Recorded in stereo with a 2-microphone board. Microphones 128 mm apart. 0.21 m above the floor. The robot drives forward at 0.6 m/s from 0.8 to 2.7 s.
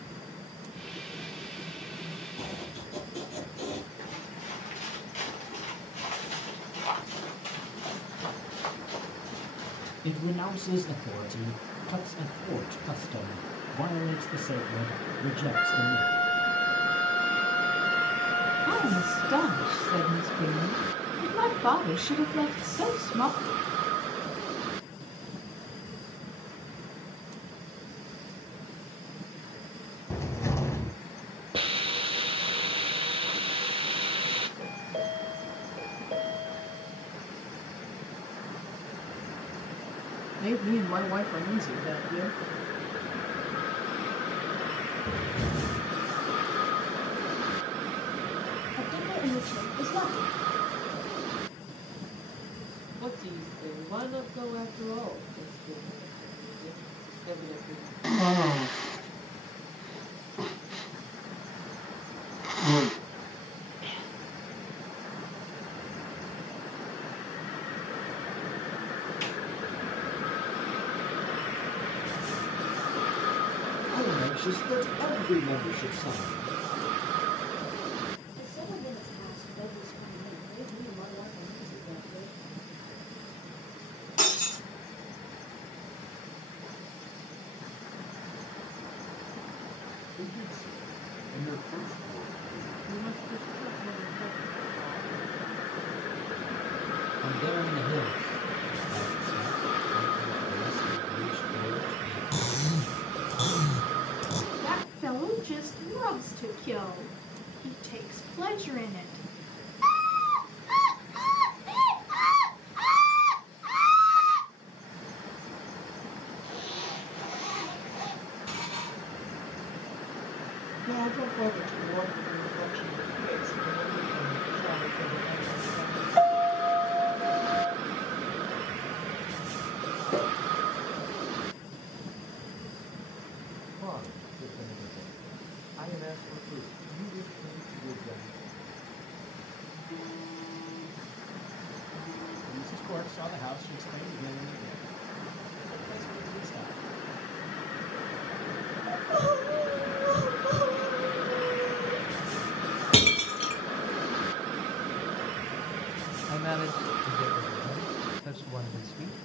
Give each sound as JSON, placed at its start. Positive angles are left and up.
{"t": 2.4, "sound": "chopping", "side_deg": 50, "distance_m": 4.0}
{"t": 4.0, "sound": "footsteps", "side_deg": 70, "distance_m": 5.0}
{"t": 10.0, "sound": "a man speaking", "side_deg": 40, "distance_m": 1.6}
{"t": 15.5, "sound": "a trumpet", "side_deg": 10, "distance_m": 2.0}
{"t": 18.7, "sound": "a woman speaking", "side_deg": -5, "distance_m": 2.0}
{"t": 30.1, "sound": "a cupboard door", "side_deg": 20, "distance_m": 0.7}
{"t": 31.5, "sound": "a hiss", "side_deg": -45, "distance_m": 0.8}
{"t": 34.6, "sound": "a chime", "side_deg": -60, "distance_m": 1.7}
{"t": 40.4, "sound": "a woman speaking", "side_deg": -5, "distance_m": 2.5}
{"t": 45.1, "sound": "a cupboard door", "side_deg": 40, "distance_m": 0.9}
{"t": 48.8, "sound": "a woman speaking", "side_deg": 30, "distance_m": 1.2}
{"t": 53.0, "sound": "a woman speaking", "side_deg": -40, "distance_m": 1.6}
{"t": 58.0, "sound": "a cough", "side_deg": 0, "distance_m": 1.3}
{"t": 63.8, "sound": "whispering", "side_deg": 50, "distance_m": 3.5}
{"t": 69.2, "sound": "a snare drum", "side_deg": 20, "distance_m": 3.5}
{"t": 73.9, "sound": "a man speaking", "side_deg": 40, "distance_m": 2.5}
{"t": 78.4, "sound": "a woman speaking", "side_deg": 45, "distance_m": 6.5}
{"t": 80.5, "sound": "a woman speaking", "side_deg": 25, "distance_m": 4.5}
{"t": 84.2, "sound": "breaking glass", "side_deg": 70, "distance_m": 6.0}
{"t": 90.2, "sound": "a man speaking", "side_deg": 20, "distance_m": 1.8}
{"t": 92.9, "sound": "a woman speaking", "side_deg": -15, "distance_m": 2.5}
{"t": 97.2, "sound": "a man speaking", "side_deg": 45, "distance_m": 2.0}
{"t": 102.3, "sound": "cutlery clinking", "side_deg": 55, "distance_m": 1.9}
{"t": 104.5, "sound": "a woman speaking", "side_deg": 10, "distance_m": 2.5}
{"t": 109.8, "sound": "a scream", "side_deg": 0, "distance_m": 3.0}
{"t": 116.4, "sound": "a zipper", "side_deg": 45, "distance_m": 3.5}
{"t": 118.5, "sound": "dishes clattering", "side_deg": -50, "distance_m": 2.5}
{"t": 120.9, "sound": "a woman speaking", "side_deg": 50, "distance_m": 4.0}
{"t": 126.2, "sound": "a piano", "side_deg": -5, "distance_m": 0.8}
{"t": 130.1, "sound": "a pop", "side_deg": 55, "distance_m": 5.0}
{"t": 133.8, "sound": "a man speaking", "side_deg": -25, "distance_m": 1.6}
{"t": 139.7, "sound": "a phone buzzing", "side_deg": 55, "distance_m": 5.0}
{"t": 142.5, "sound": "a man speaking", "side_deg": 30, "distance_m": 1.5}
{"t": 148.9, "sound": "crying", "side_deg": -55, "distance_m": 1.4}
{"t": 152.9, "sound": "breaking glass", "side_deg": 50, "distance_m": 1.1}
{"t": 156.3, "sound": "a man speaking", "side_deg": -5, "distance_m": 1.0}